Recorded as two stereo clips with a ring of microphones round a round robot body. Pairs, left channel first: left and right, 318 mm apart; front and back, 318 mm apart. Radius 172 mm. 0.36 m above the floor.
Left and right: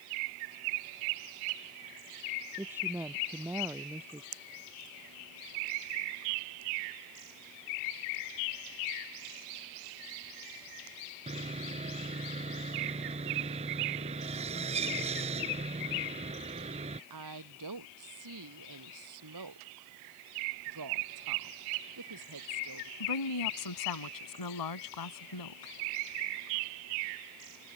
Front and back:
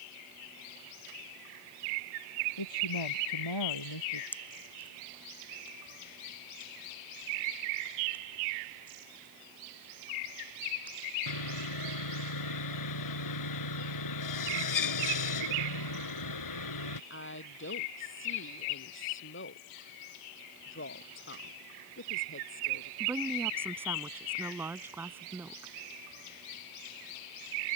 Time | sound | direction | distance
2.6 | a woman speaking | 5° right | ?
4.3 | a pop | 85° right | ?
11.3 | sawing | 20° right | ?
17.1 | a woman speaking | 50° right | ?
23.0 | a woman speaking | 95° left | ?